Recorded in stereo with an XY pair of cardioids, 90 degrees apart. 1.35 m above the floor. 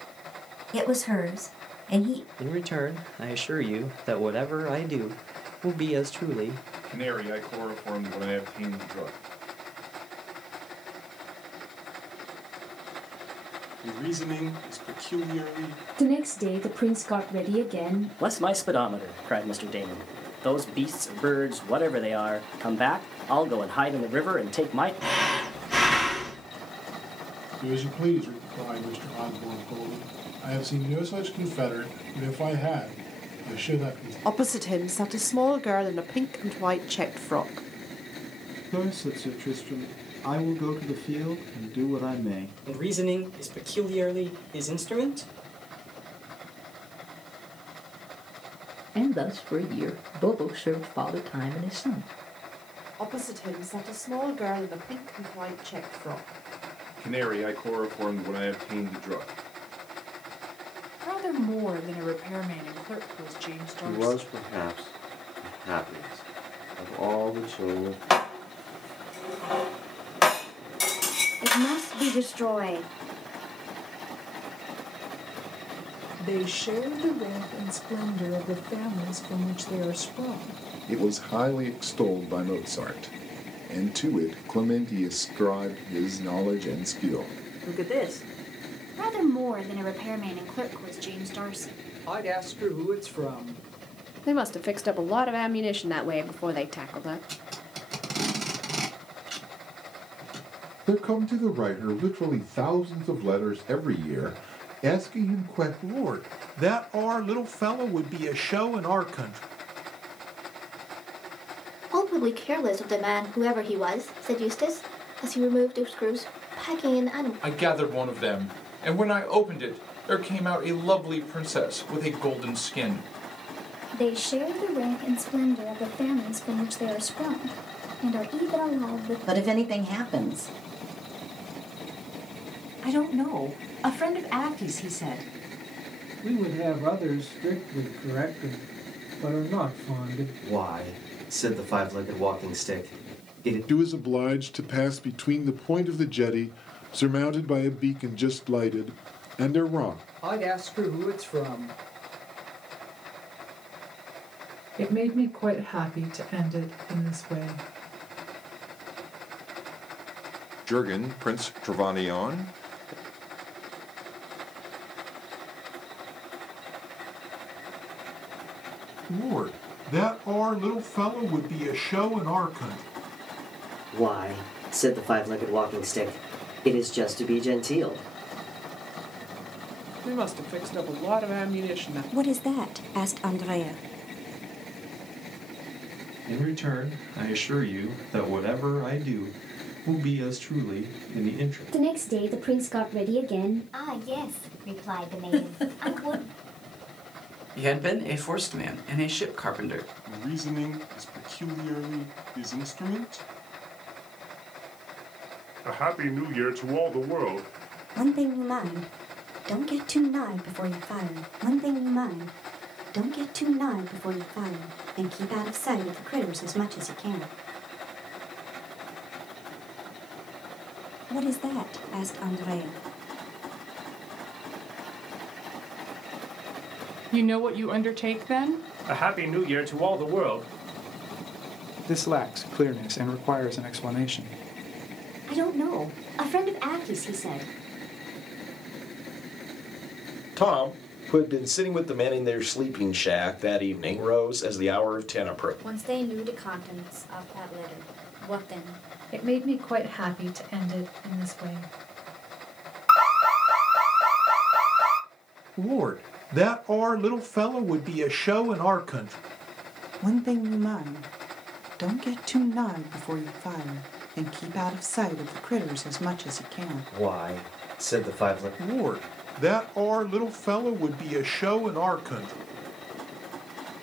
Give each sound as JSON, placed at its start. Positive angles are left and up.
{"t": 0.7, "sound": "a woman speaking", "azimuth_deg": -5, "distance_m": 1.4}
{"t": 2.4, "sound": "a man speaking", "azimuth_deg": -40, "distance_m": 0.5}
{"t": 6.9, "sound": "a man speaking", "azimuth_deg": -40, "distance_m": 1.2}
{"t": 13.8, "sound": "a man speaking", "azimuth_deg": 5, "distance_m": 0.9}
{"t": 16.0, "sound": "a woman speaking", "azimuth_deg": -40, "distance_m": 0.8}
{"t": 18.2, "sound": "a man speaking", "azimuth_deg": -5, "distance_m": 0.7}
{"t": 25.0, "sound": "breathing", "azimuth_deg": -5, "distance_m": 0.9}
{"t": 27.6, "sound": "a man speaking", "azimuth_deg": -40, "distance_m": 1.2}
{"t": 34.2, "sound": "a woman speaking", "azimuth_deg": 10, "distance_m": 0.6}
{"t": 38.7, "sound": "a man speaking", "azimuth_deg": 0, "distance_m": 1.5}
{"t": 42.7, "sound": "a man speaking", "azimuth_deg": -10, "distance_m": 1.2}
{"t": 49.0, "sound": "a man speaking", "azimuth_deg": -5, "distance_m": 0.6}
{"t": 53.0, "sound": "a woman speaking", "azimuth_deg": -25, "distance_m": 1.1}
{"t": 57.0, "sound": "a man speaking", "azimuth_deg": -30, "distance_m": 0.7}
{"t": 61.0, "sound": "a woman speaking", "azimuth_deg": 35, "distance_m": 0.8}
{"t": 63.9, "sound": "a man speaking", "azimuth_deg": 65, "distance_m": 0.5}
{"t": 68.1, "sound": "dishes clattering", "azimuth_deg": 30, "distance_m": 0.9}
{"t": 71.4, "sound": "a woman speaking", "azimuth_deg": 10, "distance_m": 1.1}
{"t": 76.2, "sound": "a woman speaking", "azimuth_deg": 35, "distance_m": 0.8}
{"t": 80.9, "sound": "a man speaking", "azimuth_deg": -15, "distance_m": 0.7}
{"t": 87.7, "sound": "a woman speaking", "azimuth_deg": 30, "distance_m": 0.7}
{"t": 89.0, "sound": "a woman speaking", "azimuth_deg": -30, "distance_m": 0.9}
{"t": 92.1, "sound": "a woman speaking", "azimuth_deg": -20, "distance_m": 1.1}
{"t": 94.3, "sound": "a woman speaking", "azimuth_deg": 20, "distance_m": 0.6}
{"t": 97.3, "sound": "tape being pulled", "azimuth_deg": -50, "distance_m": 1.2}
{"t": 100.9, "sound": "a man speaking", "azimuth_deg": -55, "distance_m": 0.6}
{"t": 105.8, "sound": "a man speaking", "azimuth_deg": -55, "distance_m": 0.5}
{"t": 111.9, "sound": "a woman speaking", "azimuth_deg": 5, "distance_m": 1.0}
{"t": 117.4, "sound": "a man speaking", "azimuth_deg": 0, "distance_m": 1.3}
{"t": 123.9, "sound": "a woman speaking", "azimuth_deg": 10, "distance_m": 1.1}
{"t": 129.3, "sound": "a woman speaking", "azimuth_deg": -40, "distance_m": 0.8}
{"t": 132.8, "sound": "a woman speaking", "azimuth_deg": -5, "distance_m": 1.4}
{"t": 136.2, "sound": "a man speaking", "azimuth_deg": -40, "distance_m": 0.8}
{"t": 140.4, "sound": "a man speaking", "azimuth_deg": -65, "distance_m": 1.4}
{"t": 143.7, "sound": "a man speaking", "azimuth_deg": 45, "distance_m": 0.5}
{"t": 150.2, "sound": "a woman speaking", "azimuth_deg": -50, "distance_m": 1.1}
{"t": 154.8, "sound": "a woman speaking", "azimuth_deg": -55, "distance_m": 1.1}
{"t": 160.7, "sound": "a man speaking", "azimuth_deg": 20, "distance_m": 0.5}
{"t": 169.1, "sound": "a man speaking", "azimuth_deg": 0, "distance_m": 1.5}
{"t": 173.9, "sound": "a man speaking", "azimuth_deg": -5, "distance_m": 1.0}
{"t": 180.1, "sound": "a woman speaking", "azimuth_deg": -40, "distance_m": 0.8}
{"t": 182.1, "sound": "a woman speaking", "azimuth_deg": 0, "distance_m": 0.6}
{"t": 186.3, "sound": "a man speaking", "azimuth_deg": -60, "distance_m": 1.4}
{"t": 191.7, "sound": "a woman speaking", "azimuth_deg": -65, "distance_m": 0.6}
{"t": 193.7, "sound": "a woman speaking", "azimuth_deg": 0, "distance_m": 1.4}
{"t": 195.3, "sound": "a giggle", "azimuth_deg": 45, "distance_m": 0.9}
{"t": 197.6, "sound": "a man speaking", "azimuth_deg": -10, "distance_m": 1.3}
{"t": 200.1, "sound": "a man speaking", "azimuth_deg": 0, "distance_m": 1.5}
{"t": 205.7, "sound": "a man speaking", "azimuth_deg": -65, "distance_m": 0.7}
{"t": 208.0, "sound": "a woman speaking", "azimuth_deg": -20, "distance_m": 1.2}
{"t": 211.4, "sound": "a woman speaking", "azimuth_deg": -65, "distance_m": 1.1}
{"t": 221.1, "sound": "a woman speaking", "azimuth_deg": 20, "distance_m": 1.0}
{"t": 227.1, "sound": "a woman speaking", "azimuth_deg": -65, "distance_m": 0.5}
{"t": 228.9, "sound": "a man speaking", "azimuth_deg": -65, "distance_m": 0.8}
{"t": 231.9, "sound": "a man speaking", "azimuth_deg": 40, "distance_m": 0.6}
{"t": 235.3, "sound": "a woman speaking", "azimuth_deg": -65, "distance_m": 1.1}
{"t": 240.4, "sound": "a man speaking", "azimuth_deg": 60, "distance_m": 0.8}
{"t": 245.6, "sound": "a woman speaking", "azimuth_deg": -35, "distance_m": 1.1}
{"t": 249.1, "sound": "a woman speaking", "azimuth_deg": -30, "distance_m": 1.1}
{"t": 252.9, "sound": "an alarm", "azimuth_deg": 0, "distance_m": 1.3}
{"t": 255.6, "sound": "a man speaking", "azimuth_deg": -40, "distance_m": 0.5}
{"t": 260.0, "sound": "a woman speaking", "azimuth_deg": -20, "distance_m": 0.7}
{"t": 266.9, "sound": "a man speaking", "azimuth_deg": 0, "distance_m": 1.3}
{"t": 268.6, "sound": "a man speaking", "azimuth_deg": -20, "distance_m": 0.6}